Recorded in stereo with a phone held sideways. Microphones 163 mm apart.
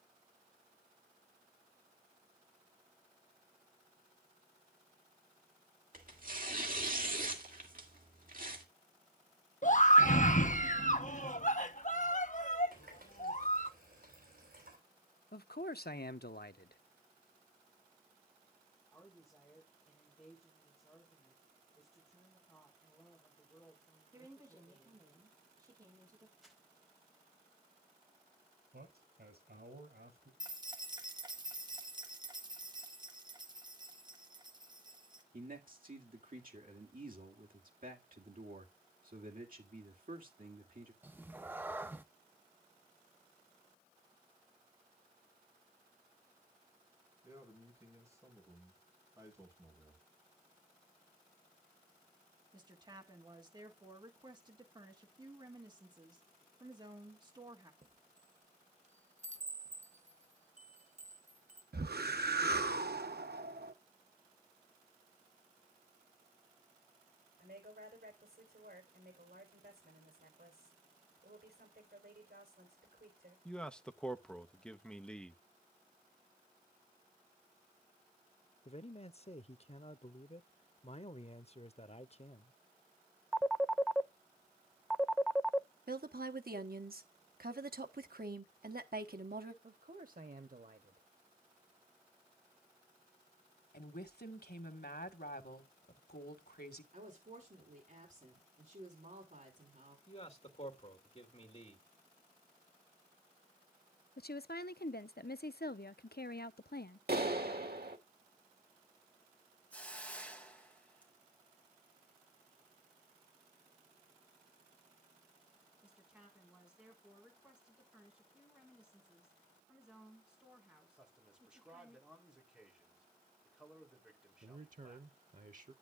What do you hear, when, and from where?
5.9 s tearing paper: 60° right (ahead or behind), 2 m
9.6 s a scream: 50° left (ahead or behind), 1.1 m
12.7 s a running tap: 70° right (ahead or behind), 6 m
15.3 s a man speaking: 75° left (ahead or behind), 0.8 m
18.9 s a woman speaking: centre (ahead or behind), 5 m
24.1 s a woman speaking: 25° right (ahead or behind), 6 m
26.4 s crumpling: centre (ahead or behind), 4 m
28.7 s a man speaking: 85° right, 5.5 m
30.4 s keys jangling: 25° right (ahead or behind), 1.3 m
35.3 s a man speaking: 60° right (ahead or behind), 2 m
41.0 s a cat meowing: 15° right (ahead or behind), 0.6 m
47.2 s a man speaking: 20° right (ahead or behind), 8.5 m
52.5 s a woman speaking: 25° right (ahead or behind), 2.5 m
57.8 s a chime: 45° right (ahead or behind), 0.8 m
61.7 s a whoosh: 85° right, 0.7 m
67.4 s a woman speaking: 75° right (ahead or behind), 4.5 m
73.5 s a man speaking: 5° left (ahead or behind), 0.8 m
78.7 s a man speaking: 40° left (ahead or behind), 0.6 m
83.3 s a phone ringing: centre (ahead or behind), 0.5 m
85.9 s a woman speaking: 70° right (ahead or behind), 1.1 m
89.6 s a man speaking: 60° right (ahead or behind), 0.8 m
93.7 s a woman speaking: 80° left, 1.7 m
96.9 s a woman speaking: 55° right (ahead or behind), 5.5 m
100.1 s a man speaking: 40° left (ahead or behind), 2.5 m
104.2 s a woman speaking: 75° left (ahead or behind), 0.6 m
107.1 s a clap: 80° right, 1.4 m
109.7 s a hiss: 10° left (ahead or behind), 2 m
115.8 s a woman speaking: 5° right (ahead or behind), 5.5 m
121.0 s a man speaking: 5° right (ahead or behind), 3.5 m
124.4 s a man speaking: 55° right (ahead or behind), 0.8 m